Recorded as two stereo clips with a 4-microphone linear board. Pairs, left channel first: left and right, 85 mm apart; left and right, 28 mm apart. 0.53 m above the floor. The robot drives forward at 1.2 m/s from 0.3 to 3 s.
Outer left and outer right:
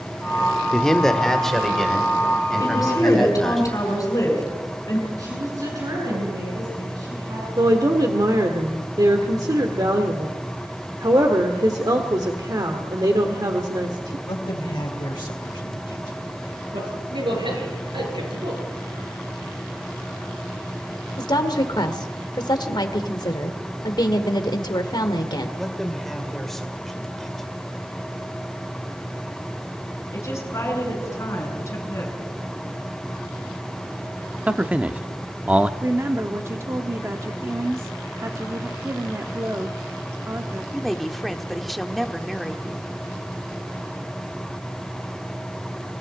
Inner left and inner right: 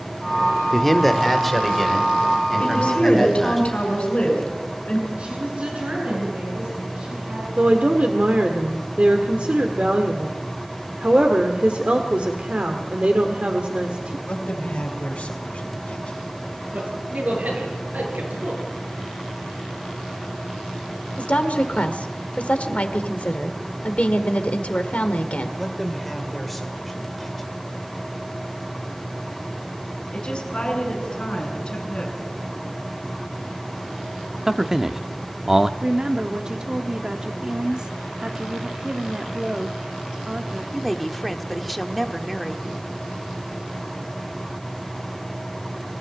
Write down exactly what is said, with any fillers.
To him that hath shall be given, and from him that hath not. Shall one live. And she was determined to make it. Though I don't admire them, they are considered valuable. However, this elk was a calf, and they don't have as nice teeth. Let them have their son. But you go ahead. That's pretty cool. His daughter's request, for such it might be considered, of being admitted into her family again. Let them have their son. It just bided at the time. It took this. Supper finished. All. Remember what you told me about your feelings after you had given that blow. Arthur. You may be friends, but he shall never marry you.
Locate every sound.
0.7 s a man speaking: 5° left (ahead or behind), 1.2 m; by 3.6 s centre (ahead or behind), 3.5 m
2.6 s a woman speaking: 45° left (ahead or behind), 6.5 m; by 5.1 s 40° left (ahead or behind), 6.5 m
5.2 s a woman speaking: 45° right (ahead or behind), 7 m
7.6 s a woman speaking: 50° right (ahead or behind), 1.6 m
14.3 s a man speaking: 65° left (ahead or behind), 3.5 m
16.7 s a man speaking: 70° right (ahead or behind), 7 m
21.2 s a woman speaking: 55° left (ahead or behind), 1.9 m
25.6 s a man speaking: 5° left (ahead or behind), 1.8 m
30.1 s a woman speaking: 30° left (ahead or behind), 6 m
34.5 s a man speaking: 15° right (ahead or behind), 0.7 m
35.8 s a woman speaking: 30° right (ahead or behind), 0.8 m
40.7 s a woman speaking: centre (ahead or behind), 1.0 m